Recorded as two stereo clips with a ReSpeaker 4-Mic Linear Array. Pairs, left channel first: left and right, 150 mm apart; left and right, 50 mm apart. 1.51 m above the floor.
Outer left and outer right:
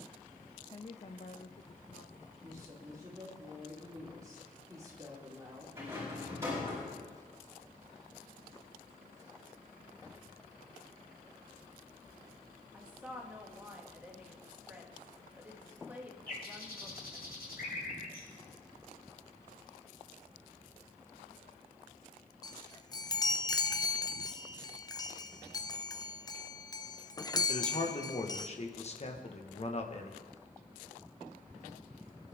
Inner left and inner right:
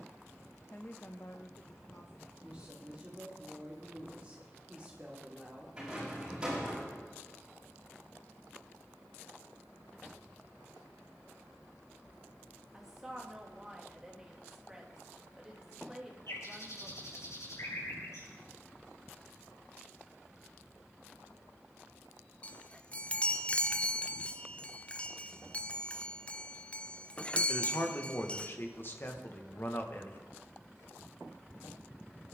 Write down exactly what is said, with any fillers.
Henry Dunbar. Use of Elizabeth Warren units, he spelled aloud. I saw no wine at any of the spreads, but it displayed as one bookman. It is hardly more than a shapeless scaffolding run up in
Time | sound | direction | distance
0.7 | a woman speaking | 30° left (ahead or behind) | 0.6 m
2.4 | a woman speaking | 25° right (ahead or behind) | 4.5 m
5.8 | a rattle | 15° right (ahead or behind) | 8.5 m
12.7 | a woman speaking | 10° right (ahead or behind) | 2.5 m
16.3 | a bird | 85° left | 5.5 m
22.4 | a chime | 25° left (ahead or behind) | 0.6 m
27.5 | a man speaking | 45° left (ahead or behind) | 1.7 m